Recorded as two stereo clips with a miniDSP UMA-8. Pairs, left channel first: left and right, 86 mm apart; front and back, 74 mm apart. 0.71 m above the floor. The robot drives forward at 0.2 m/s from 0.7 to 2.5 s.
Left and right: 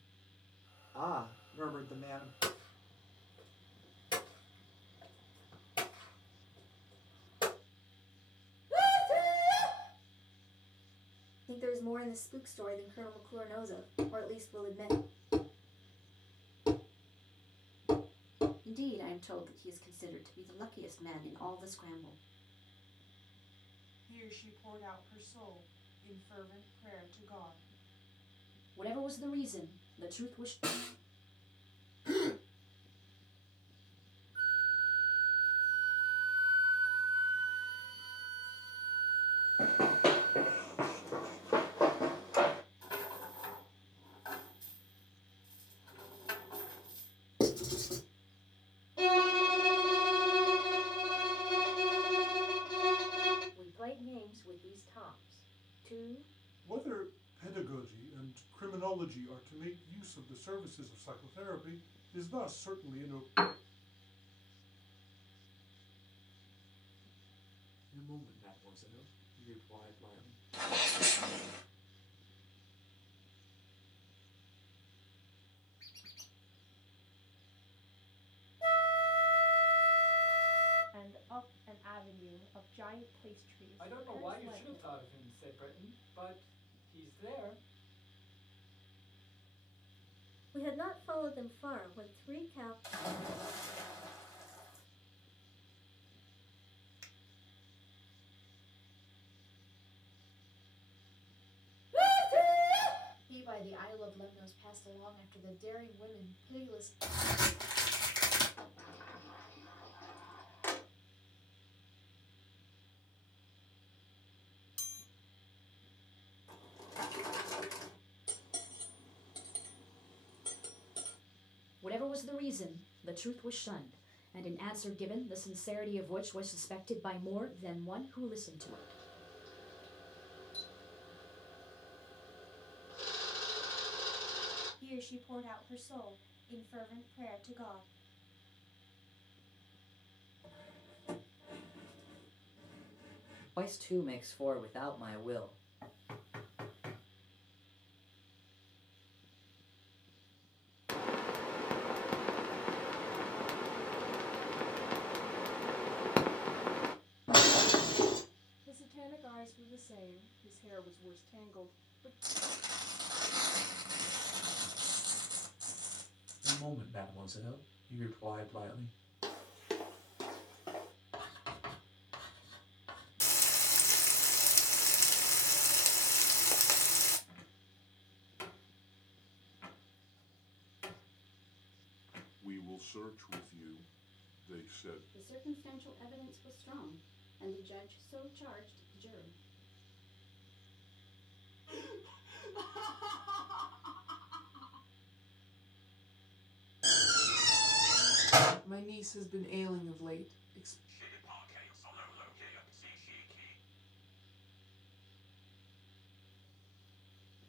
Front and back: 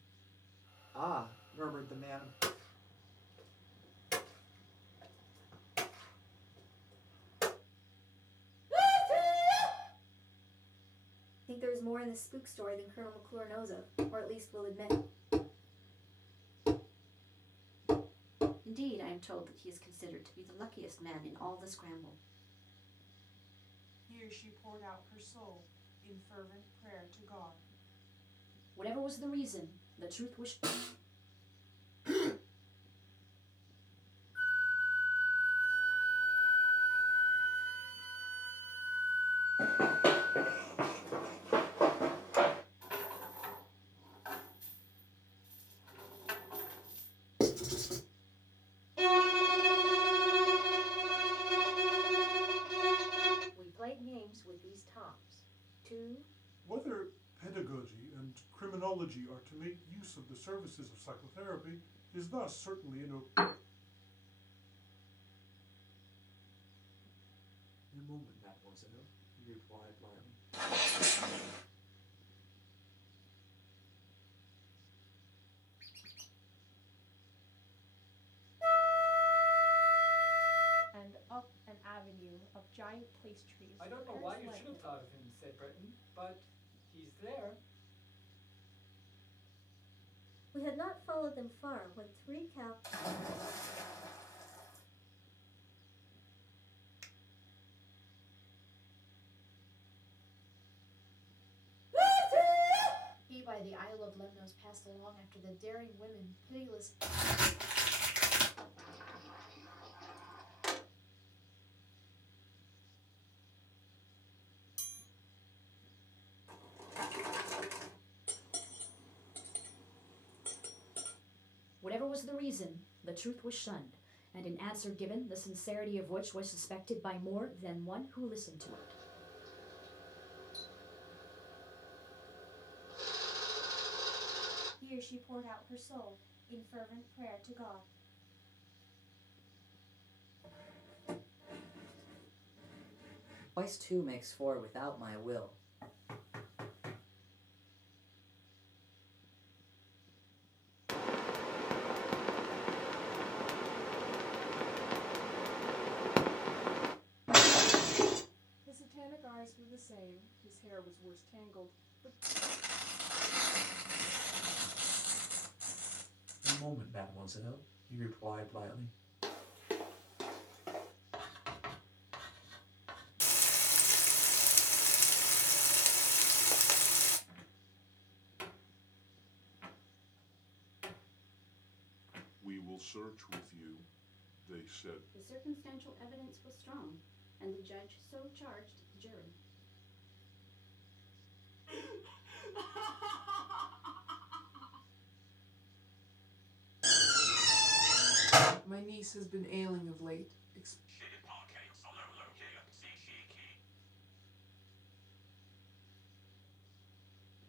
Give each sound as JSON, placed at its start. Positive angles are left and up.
{"t": 0.9, "sound": "a man speaking", "azimuth_deg": 100, "distance_m": 1.2}
{"t": 2.4, "sound": "hammering", "azimuth_deg": 80, "distance_m": 2.0}
{"t": 8.7, "sound": "a scream", "azimuth_deg": 105, "distance_m": 1.8}
{"t": 11.5, "sound": "a woman speaking", "azimuth_deg": 130, "distance_m": 1.4}
{"t": 14.0, "sound": "a thud", "azimuth_deg": 65, "distance_m": 1.6}
{"t": 18.6, "sound": "a woman speaking", "azimuth_deg": 100, "distance_m": 1.2}
{"t": 24.1, "sound": "a woman speaking", "azimuth_deg": 80, "distance_m": 2.5}
{"t": 28.8, "sound": "a woman speaking", "azimuth_deg": 100, "distance_m": 1.1}
{"t": 30.6, "sound": "a snare drum", "azimuth_deg": 170, "distance_m": 1.3}
{"t": 32.0, "sound": "a gasp", "azimuth_deg": 105, "distance_m": 1.5}
{"t": 34.4, "sound": "a flute", "azimuth_deg": 95, "distance_m": 1.6}
{"t": 39.6, "sound": "running footsteps", "azimuth_deg": -45, "distance_m": 0.7}
{"t": 42.8, "sound": "a rattle", "azimuth_deg": 105, "distance_m": 1.6}
{"t": 47.4, "sound": "writing", "azimuth_deg": 100, "distance_m": 1.0}
{"t": 49.0, "sound": "a violin", "azimuth_deg": 90, "distance_m": 1.8}
{"t": 53.5, "sound": "a woman speaking", "azimuth_deg": 80, "distance_m": 1.9}
{"t": 56.6, "sound": "a man speaking", "azimuth_deg": -135, "distance_m": 1.1}
{"t": 63.4, "sound": "a piano", "azimuth_deg": 25, "distance_m": 1.1}
{"t": 67.9, "sound": "a woman speaking", "azimuth_deg": 30, "distance_m": 1.7}
{"t": 70.5, "sound": "a sneeze", "azimuth_deg": -175, "distance_m": 0.8}
{"t": 75.8, "sound": "a squeak", "azimuth_deg": 130, "distance_m": 0.9}
{"t": 78.6, "sound": "a flute", "azimuth_deg": 105, "distance_m": 1.2}
{"t": 80.9, "sound": "a woman speaking", "azimuth_deg": -90, "distance_m": 0.8}
{"t": 83.8, "sound": "a man speaking", "azimuth_deg": 80, "distance_m": 2.0}
{"t": 90.5, "sound": "a woman speaking", "azimuth_deg": 35, "distance_m": 0.7}
{"t": 92.8, "sound": "a splash", "azimuth_deg": 40, "distance_m": 1.1}
{"t": 97.0, "sound": "a finger snap", "azimuth_deg": -140, "distance_m": 0.9}
{"t": 101.9, "sound": "a scream", "azimuth_deg": 155, "distance_m": 0.8}
{"t": 103.3, "sound": "a woman speaking", "azimuth_deg": 100, "distance_m": 1.7}
{"t": 107.0, "sound": "a crack", "azimuth_deg": 105, "distance_m": 1.3}
{"t": 108.6, "sound": "a sliding door", "azimuth_deg": 90, "distance_m": 0.6}
{"t": 114.8, "sound": "a chime", "azimuth_deg": 25, "distance_m": 1.2}
{"t": 116.5, "sound": "a drawer", "azimuth_deg": 130, "distance_m": 0.9}
{"t": 118.3, "sound": "cutlery clinking", "azimuth_deg": 65, "distance_m": 0.7}
{"t": 121.8, "sound": "a woman speaking", "azimuth_deg": 40, "distance_m": 0.7}
{"t": 128.6, "sound": "a camera shutter", "azimuth_deg": 155, "distance_m": 1.4}
{"t": 134.8, "sound": "a woman speaking", "azimuth_deg": 180, "distance_m": 1.3}
{"t": 140.4, "sound": "cutlery clinking", "azimuth_deg": 150, "distance_m": 1.4}
{"t": 143.6, "sound": "a man speaking", "azimuth_deg": 160, "distance_m": 0.8}
{"t": 145.8, "sound": "knocking", "azimuth_deg": 30, "distance_m": 1.0}
{"t": 150.9, "sound": "a pop", "azimuth_deg": 50, "distance_m": 0.6}
{"t": 157.3, "sound": "breaking glass", "azimuth_deg": 100, "distance_m": 0.5}
{"t": 158.7, "sound": "a woman speaking", "azimuth_deg": 160, "distance_m": 0.9}
{"t": 162.2, "sound": "tearing paper", "azimuth_deg": -110, "distance_m": 0.6}
{"t": 166.4, "sound": "a woman speaking", "azimuth_deg": 75, "distance_m": 2.0}
{"t": 169.2, "sound": "footsteps", "azimuth_deg": -120, "distance_m": 1.0}
{"t": 171.1, "sound": "writing", "azimuth_deg": 105, "distance_m": 1.1}
{"t": 173.2, "sound": "frying", "azimuth_deg": 45, "distance_m": 0.5}
{"t": 177.3, "sound": "a cupboard door", "azimuth_deg": 130, "distance_m": 0.8}
{"t": 182.4, "sound": "a man speaking", "azimuth_deg": 115, "distance_m": 0.6}
{"t": 185.1, "sound": "a woman speaking", "azimuth_deg": 105, "distance_m": 1.5}
{"t": 191.7, "sound": "laughter", "azimuth_deg": 65, "distance_m": 0.9}
{"t": 196.8, "sound": "a door slam", "azimuth_deg": -135, "distance_m": 1.0}
{"t": 198.6, "sound": "a woman speaking", "azimuth_deg": 130, "distance_m": 1.6}
{"t": 200.9, "sound": "whispering", "azimuth_deg": 95, "distance_m": 1.0}